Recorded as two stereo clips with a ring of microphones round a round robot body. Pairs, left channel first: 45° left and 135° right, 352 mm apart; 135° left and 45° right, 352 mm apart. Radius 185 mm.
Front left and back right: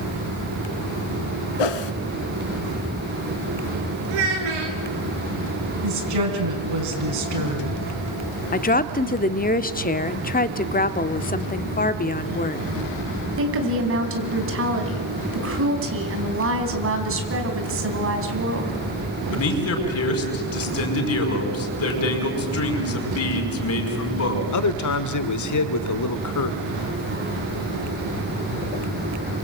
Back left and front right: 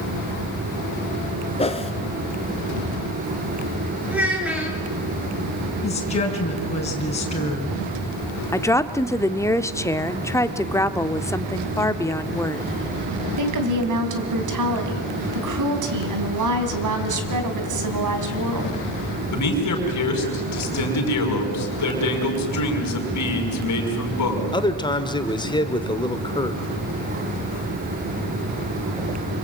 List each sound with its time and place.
1.6 s a whoosh: 60° left, 1.3 m
4.1 s a child speaking: 130° right, 4.5 m
5.8 s a woman speaking: 155° right, 4 m
8.5 s a woman speaking: 65° left, 0.9 m
13.4 s a woman speaking: 80° right, 3.5 m
19.3 s a man speaking: 95° left, 5 m
24.5 s a man speaking: 60° left, 1.6 m